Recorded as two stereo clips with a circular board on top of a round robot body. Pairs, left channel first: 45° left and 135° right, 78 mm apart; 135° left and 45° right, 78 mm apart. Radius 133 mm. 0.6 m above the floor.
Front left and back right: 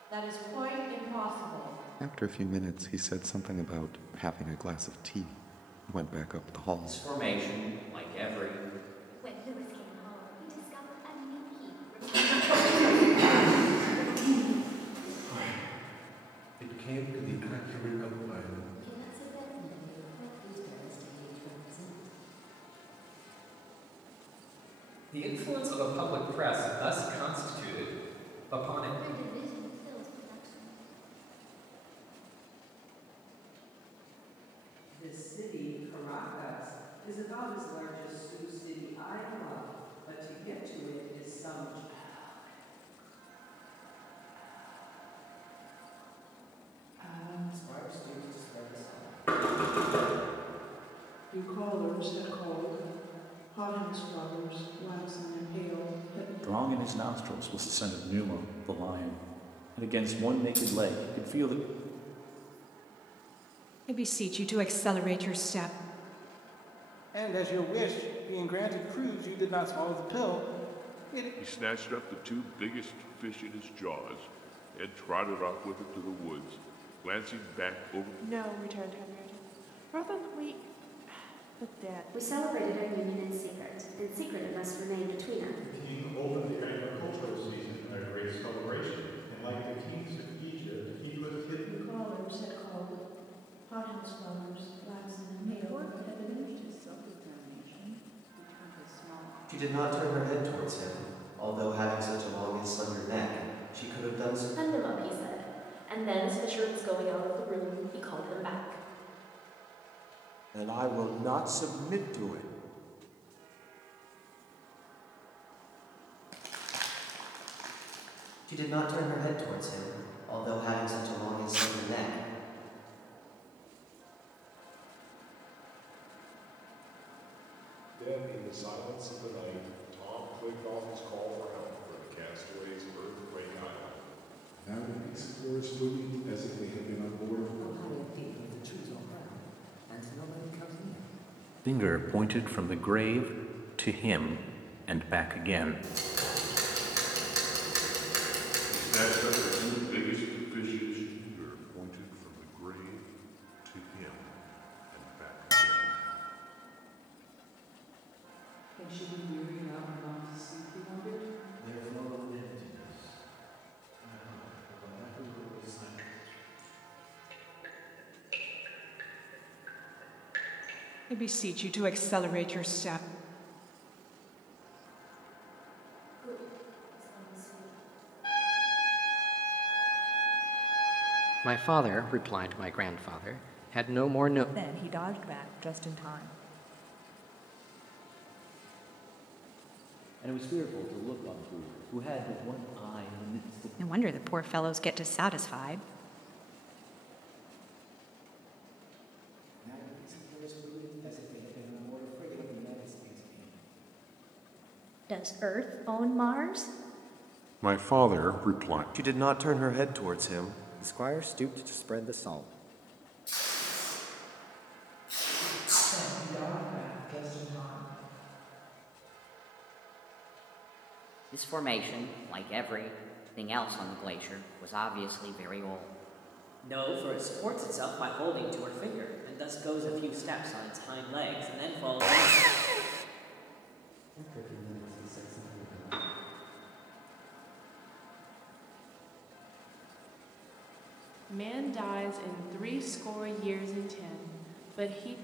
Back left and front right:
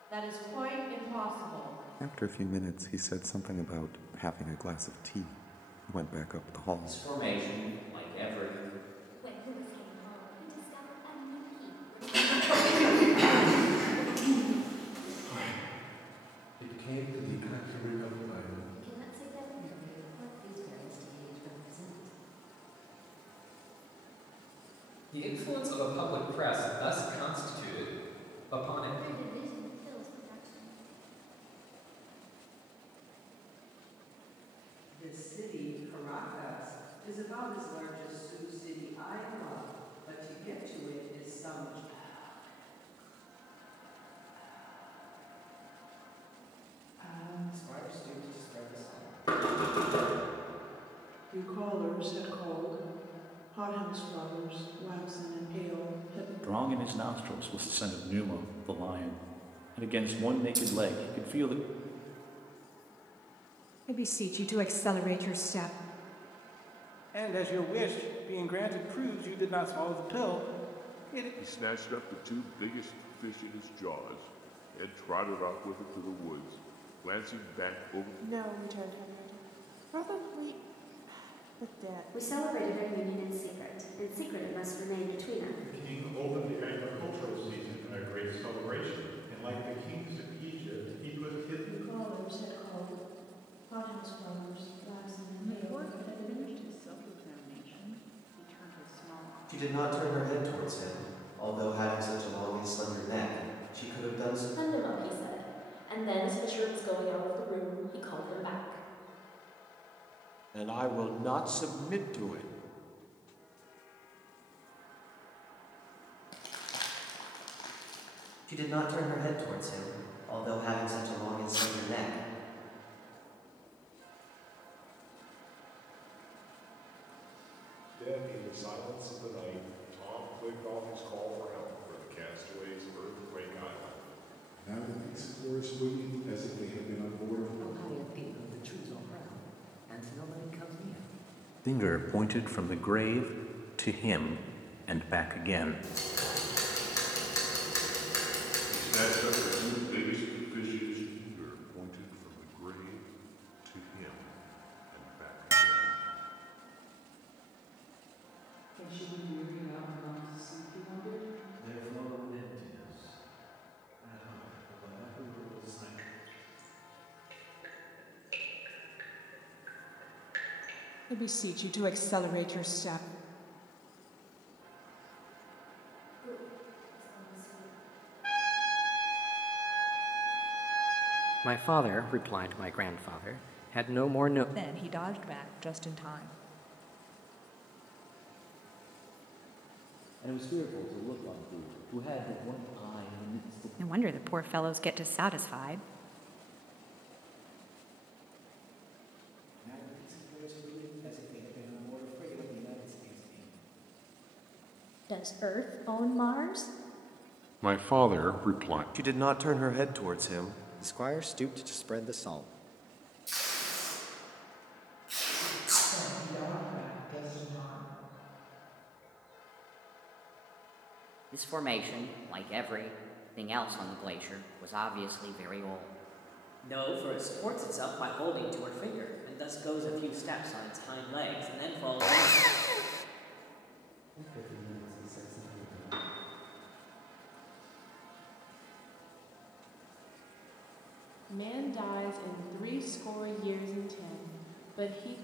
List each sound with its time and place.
0.1 s a woman speaking: 115° right, 4 m
2.0 s a man speaking: 160° left, 0.6 m
6.8 s a man speaking: 125° left, 4 m
9.2 s a woman speaking: 120° left, 3 m
12.0 s throat clearing: 135° right, 4.5 m
16.6 s a man speaking: 115° left, 3.5 m
18.7 s a woman speaking: 30° left, 4 m
25.1 s a man speaking: 165° left, 3.5 m
29.0 s a woman speaking: 100° right, 3.5 m
34.9 s a woman speaking: 75° left, 6 m
41.9 s whispering: 175° left, 5.5 m
47.5 s a man speaking: 60° left, 5.5 m
49.3 s knocking: 105° left, 3.5 m
51.3 s a woman speaking: 30° left, 2.5 m
56.4 s a man speaking: 105° right, 1.4 m
60.5 s scissors: 25° right, 1.8 m
63.9 s a woman speaking: 125° left, 1.0 m
67.1 s a man speaking: 80° left, 1.4 m
71.4 s a man speaking: 120° left, 0.8 m
78.2 s a woman speaking: 65° right, 0.9 m
82.1 s a woman speaking: straight behind, 1.8 m
85.6 s a man speaking: 20° left, 6 m
91.7 s a woman speaking: 110° left, 4.5 m
95.4 s a woman speaking: 150° right, 1.7 m
99.5 s a man speaking: 175° left, 4.5 m
104.6 s a woman speaking: 150° left, 2.5 m
110.5 s a man speaking: 150° right, 1.4 m
116.3 s crumpling: 170° left, 0.6 m
118.5 s a man speaking: 75° left, 3.5 m
121.5 s tearing paper: 145° left, 0.9 m
128.0 s a man speaking: 110° right, 3.5 m
134.5 s a man speaking: 85° left, 2.5 m
137.6 s a man speaking: 60° left, 2.5 m
141.7 s a man speaking: 170° left, 0.8 m
145.8 s ticking: straight behind, 3 m
148.7 s a man speaking: 95° left, 4 m
151.2 s a man speaking: 90° right, 1.6 m
155.5 s dishes clattering: 5° left, 0.6 m
158.8 s a woman speaking: 125° left, 2.5 m
161.6 s a man speaking: 95° right, 5 m
166.0 s dripping: 95° right, 3 m
171.1 s a woman speaking: 120° left, 0.9 m
176.2 s a woman speaking: 140° left, 5 m
178.2 s a trumpet: 55° left, 4 m
181.4 s a man speaking: 110° left, 0.6 m
184.6 s a woman speaking: 120° right, 0.8 m
190.2 s a man speaking: 120° left, 1.0 m
193.8 s a woman speaking: 20° right, 0.6 m
199.5 s a man speaking: 110° right, 5.5 m
205.1 s a woman speaking: 145° left, 1.0 m
207.6 s a man speaking: 105° right, 0.6 m
208.9 s a man speaking: 90° right, 0.7 m
210.8 s a man speaking: 125° right, 0.6 m
213.3 s tape being pulled: 45° left, 5.5 m
215.9 s a woman speaking: 135° left, 4 m
221.3 s a man speaking: straight ahead, 1.2 m
226.6 s a man speaking: straight behind, 1.8 m
232.0 s sawing: 175° left, 0.5 m
234.2 s a man speaking: 85° right, 2.5 m
235.9 s a piano: 65° right, 2.5 m
241.3 s a woman speaking: 130° left, 1.5 m